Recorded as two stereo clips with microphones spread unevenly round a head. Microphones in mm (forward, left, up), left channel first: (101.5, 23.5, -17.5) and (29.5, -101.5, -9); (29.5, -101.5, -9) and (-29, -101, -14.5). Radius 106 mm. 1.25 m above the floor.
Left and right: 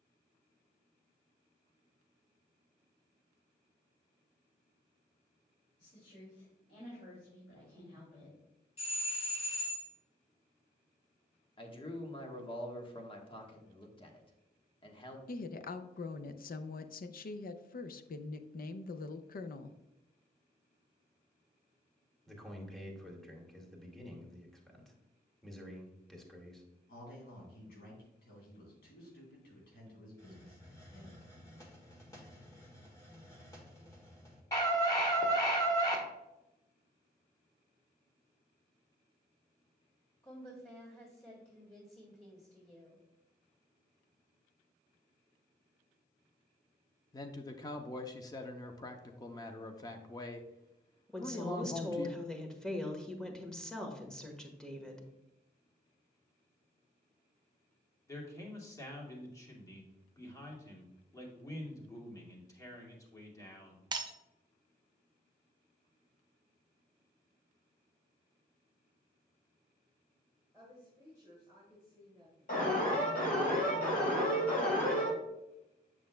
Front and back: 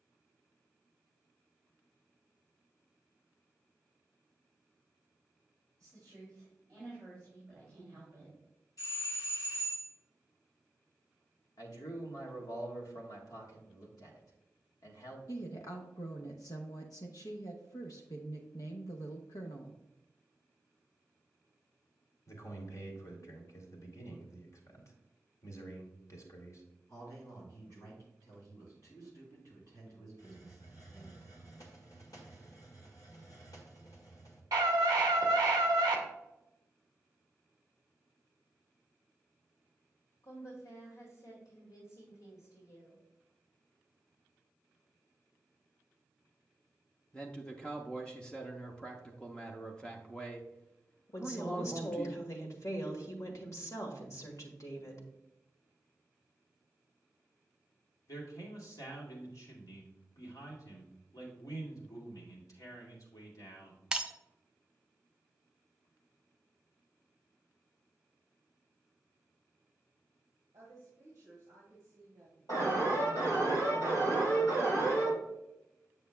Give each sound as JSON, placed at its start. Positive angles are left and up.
{"t": 5.8, "sound": "a woman speaking", "azimuth_deg": 80, "distance_m": 2.5}
{"t": 8.8, "sound": "a doorbell", "azimuth_deg": 15, "distance_m": 1.9}
{"t": 11.6, "sound": "a man speaking", "azimuth_deg": 5, "distance_m": 1.4}
{"t": 15.3, "sound": "a woman speaking", "azimuth_deg": 40, "distance_m": 0.5}
{"t": 22.3, "sound": "a man speaking", "azimuth_deg": -25, "distance_m": 1.9}
{"t": 26.9, "sound": "a man speaking", "azimuth_deg": 70, "distance_m": 3.0}
{"t": 30.2, "sound": "a hiss", "azimuth_deg": -5, "distance_m": 1.7}
{"t": 34.5, "sound": "a scream", "azimuth_deg": 135, "distance_m": 1.0}
{"t": 40.2, "sound": "a woman speaking", "azimuth_deg": -15, "distance_m": 2.0}
{"t": 47.1, "sound": "a man speaking", "azimuth_deg": 70, "distance_m": 0.5}
{"t": 51.1, "sound": "a woman speaking", "azimuth_deg": -25, "distance_m": 1.5}
{"t": 58.1, "sound": "a man speaking", "azimuth_deg": -10, "distance_m": 2.0}
{"t": 63.9, "sound": "breaking glass", "azimuth_deg": -105, "distance_m": 0.7}
{"t": 70.5, "sound": "a woman speaking", "azimuth_deg": 130, "distance_m": 1.5}
{"t": 72.5, "sound": "an alarm", "azimuth_deg": 45, "distance_m": 3.5}